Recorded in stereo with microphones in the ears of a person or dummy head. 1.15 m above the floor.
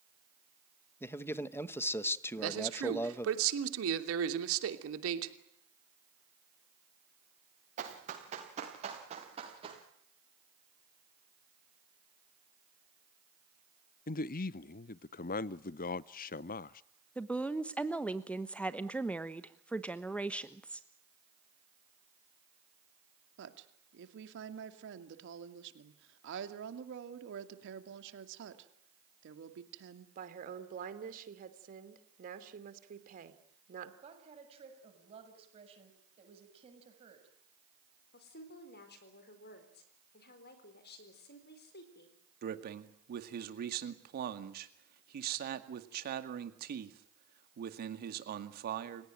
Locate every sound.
1.0 s a man speaking: 5° left (ahead or behind), 1.0 m
2.4 s a man speaking: 85° right, 3 m
7.8 s running footsteps: 50° right (ahead or behind), 6 m; by 9.8 s 40° right (ahead or behind), 7 m
14.1 s a man speaking: 50° left (ahead or behind), 0.5 m
17.1 s a woman speaking: 15° left (ahead or behind), 1.2 m
23.4 s a woman speaking: 75° right (ahead or behind), 2.5 m
30.1 s a woman speaking: 55° right (ahead or behind), 3 m
34.0 s a woman speaking: 40° right (ahead or behind), 7 m
38.1 s a woman speaking: 60° left (ahead or behind), 4 m
42.4 s a man speaking: 40° right (ahead or behind), 2 m